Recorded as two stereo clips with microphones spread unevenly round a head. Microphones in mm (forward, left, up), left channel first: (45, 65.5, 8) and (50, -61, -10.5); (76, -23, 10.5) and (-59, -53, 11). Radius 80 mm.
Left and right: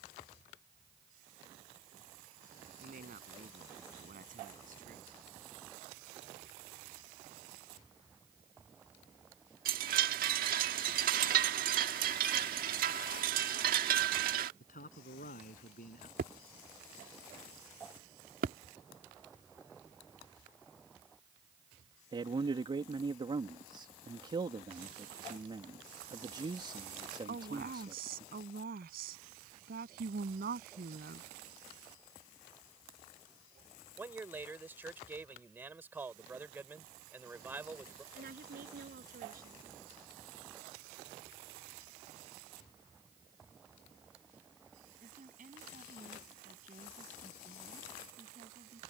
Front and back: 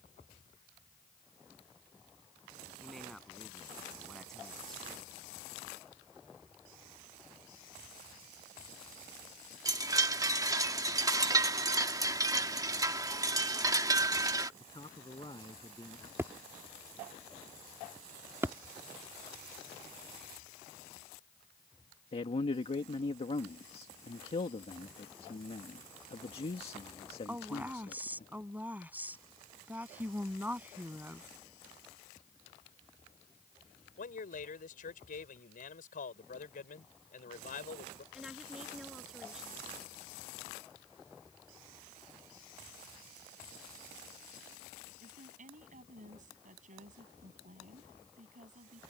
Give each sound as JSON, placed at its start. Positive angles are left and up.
{"t": 2.8, "sound": "a man speaking", "azimuth_deg": -75}
{"t": 9.7, "sound": "a chime", "azimuth_deg": -105}
{"t": 14.6, "sound": "a man speaking", "azimuth_deg": 80}
{"t": 16.2, "sound": "hammering", "azimuth_deg": -95}
{"t": 22.1, "sound": "a man speaking", "azimuth_deg": -35}
{"t": 27.2, "sound": "a woman speaking", "azimuth_deg": -90}
{"t": 34.0, "sound": "a man speaking", "azimuth_deg": -10}
{"t": 38.1, "sound": "a woman speaking", "azimuth_deg": -80}
{"t": 45.0, "sound": "a woman speaking", "azimuth_deg": -135}